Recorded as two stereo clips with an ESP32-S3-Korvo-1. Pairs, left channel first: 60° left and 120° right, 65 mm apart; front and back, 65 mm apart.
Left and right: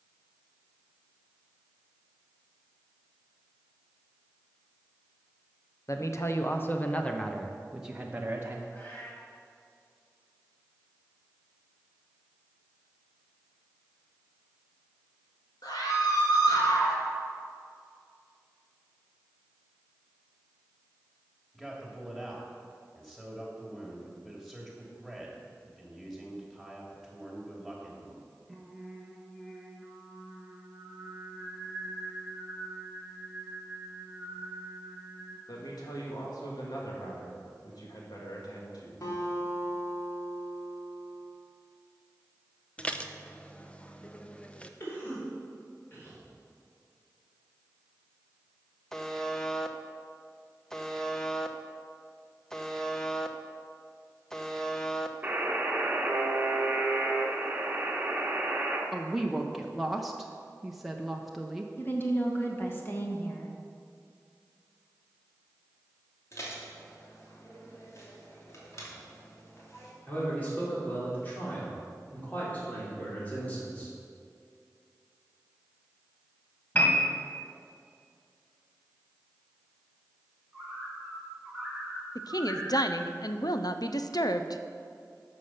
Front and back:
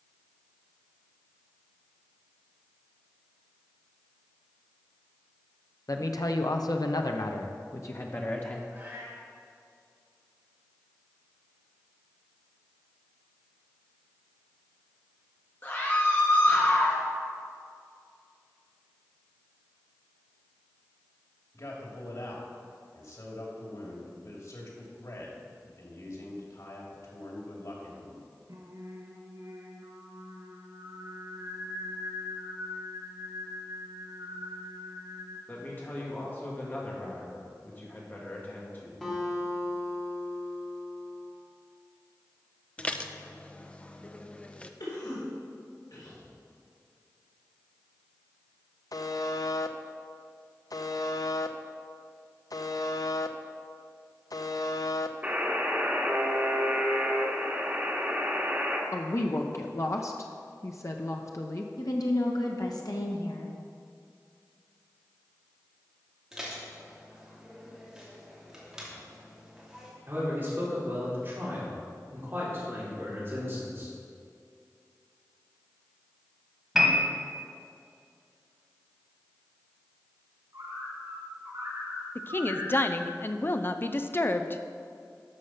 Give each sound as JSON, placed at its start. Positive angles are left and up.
{"t": 5.9, "sound": "a man speaking", "azimuth_deg": 25, "distance_m": 1.0}
{"t": 8.7, "sound": "a cat meowing", "azimuth_deg": 120, "distance_m": 3.0}
{"t": 15.6, "sound": "a scream", "azimuth_deg": 55, "distance_m": 2.5}
{"t": 21.5, "sound": "a man speaking", "azimuth_deg": -30, "distance_m": 3.0}
{"t": 28.5, "sound": "singing", "azimuth_deg": 155, "distance_m": 1.7}
{"t": 35.5, "sound": "a man speaking", "azimuth_deg": 60, "distance_m": 2.5}
{"t": 39.0, "sound": "a guitar", "azimuth_deg": 90, "distance_m": 3.0}
{"t": 42.8, "sound": "dishes clattering", "azimuth_deg": 30, "distance_m": 0.6}
{"t": 44.8, "sound": "a cough", "azimuth_deg": 5, "distance_m": 4.5}
{"t": 48.9, "sound": "a buzzer", "azimuth_deg": -25, "distance_m": 0.6}
{"t": 55.2, "sound": "a buzzer", "azimuth_deg": -150, "distance_m": 1.3}
{"t": 58.9, "sound": "a woman speaking", "azimuth_deg": -35, "distance_m": 0.7}
{"t": 61.8, "sound": "a woman speaking", "azimuth_deg": 5, "distance_m": 1.6}
{"t": 66.3, "sound": "dishes clattering", "azimuth_deg": 100, "distance_m": 2.5}
{"t": 70.1, "sound": "a man speaking", "azimuth_deg": 125, "distance_m": 4.5}
{"t": 76.8, "sound": "a piano", "azimuth_deg": 100, "distance_m": 1.7}
{"t": 80.5, "sound": "a bird", "azimuth_deg": 150, "distance_m": 3.5}
{"t": 82.2, "sound": "a woman speaking", "azimuth_deg": 55, "distance_m": 0.5}